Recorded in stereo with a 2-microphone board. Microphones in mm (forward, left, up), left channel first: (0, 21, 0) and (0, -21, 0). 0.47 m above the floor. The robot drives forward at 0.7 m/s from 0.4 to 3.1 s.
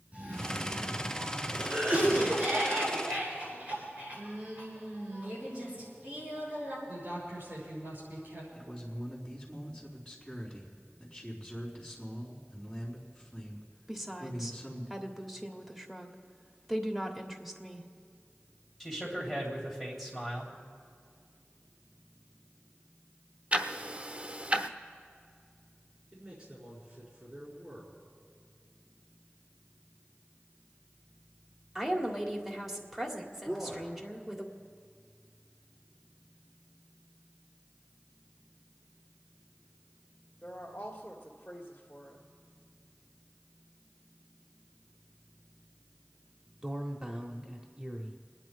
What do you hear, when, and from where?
0.1 s a cough: 35° right (ahead or behind), 6.5 m; by 6.8 s 25° right (ahead or behind), 8 m
6.9 s a woman speaking: 45° right (ahead or behind), 7.5 m
8.5 s a man speaking: 15° left (ahead or behind), 4 m
13.9 s a woman speaking: centre (ahead or behind), 1.4 m
18.8 s a man speaking: 5° left (ahead or behind), 3 m
23.5 s ticking: 30° right (ahead or behind), 0.7 m
26.1 s a man speaking: 20° right (ahead or behind), 5 m
31.8 s a woman speaking: centre (ahead or behind), 1.9 m
33.4 s a man speaking: 10° left (ahead or behind), 6 m
40.4 s a woman speaking: 35° left (ahead or behind), 1.6 m
46.6 s a man speaking: 15° right (ahead or behind), 1.1 m